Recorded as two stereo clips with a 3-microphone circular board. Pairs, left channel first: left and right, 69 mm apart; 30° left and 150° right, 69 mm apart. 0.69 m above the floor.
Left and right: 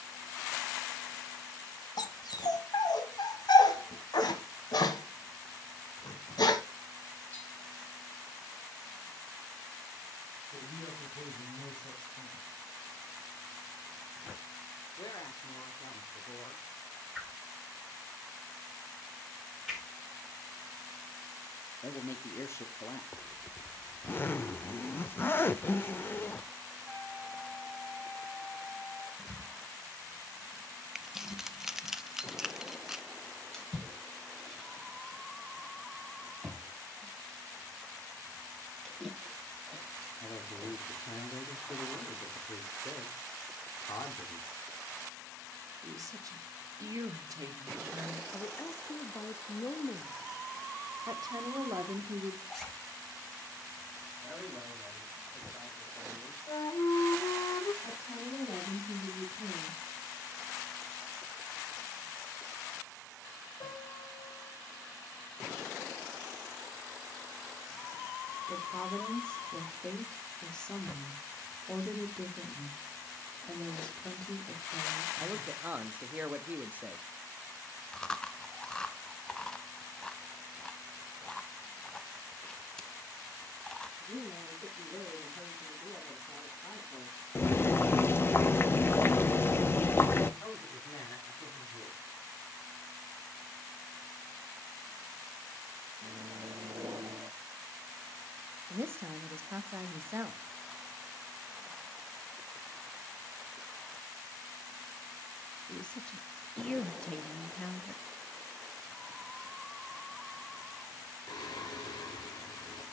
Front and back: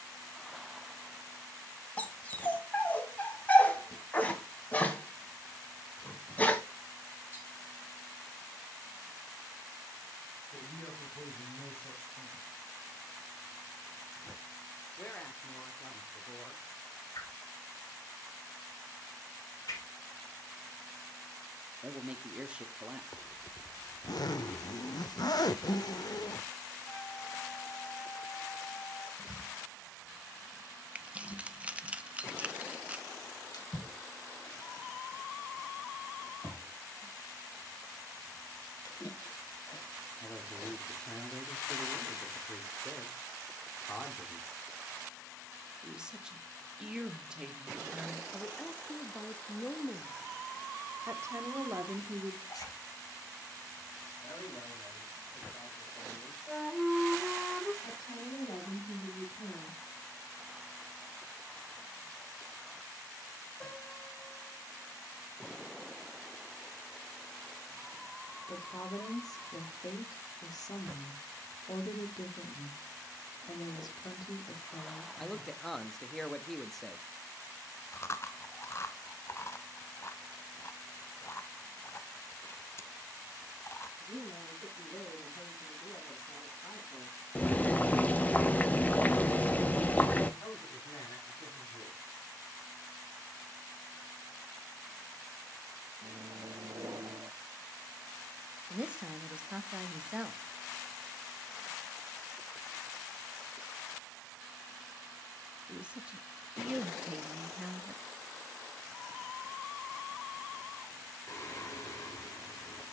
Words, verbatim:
we are proposing no such change. We're asking our friends the board. That will make the airship collapse. I don't believe the translators for the word that the priest said. Todd didn't. He was such an irritating child. I would ask him about no more. At ten or eleven, he would... Very well, Daddy. At ten or eleven, he would return. The providence or fate or someone ordered it differently, and there was plenty of trouble. I looked at Hans to hear what he would say. Meanwhile, I'm getting worried and heading to the door outside at fireplace. Suppose it was Nat, but this is you. This time it was Cockeye himself. It was such an irritating encounter.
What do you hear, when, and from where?
2.0 s a dog barking: 95° left, 1.2 m
7.3 s tapping: 155° left, 1.8 m
10.5 s a man speaking: 90° left, 4 m
15.0 s a woman speaking: 90° left, 1.7 m
17.1 s a whoosh: 5° left, 5 m
21.8 s a man speaking: 135° left, 1.0 m
23.1 s a zipper: 35° left, 0.5 m
26.9 s a flute: 10° left, 5 m
29.2 s a squeak: 15° left, 2.5 m
30.9 s keys jangling: 155° right, 0.5 m
33.5 s a splash: 5° left, 2.5 m
40.2 s a man speaking: 110° left, 1.7 m
45.8 s a woman speaking: 75° right, 1.3 m
48.3 s a woman speaking: 85° left, 0.8 m
51.1 s a woman speaking: 105° right, 1.4 m
52.5 s a zipper: 5° left, 5.5 m
54.2 s a man speaking: 10° left, 4.5 m
56.5 s a flute: 120° left, 0.7 m
57.8 s a woman speaking: 45° left, 4.5 m
63.6 s a piano: 115° left, 3 m
68.5 s a woman speaking: 15° left, 1.7 m
75.2 s a man speaking: 50° right, 0.8 m
77.9 s chewing: 20° left, 0.6 m
84.0 s a woman speaking: 40° left, 5.5 m
87.3 s boiling: 75° left, 0.5 m
90.4 s a man speaking: 55° left, 6 m
96.0 s a microwave: 125° right, 0.6 m
98.7 s a woman speaking: 90° right, 0.8 m
105.7 s a woman speaking: 155° left, 0.5 m
111.3 s singing: 75° left, 2.0 m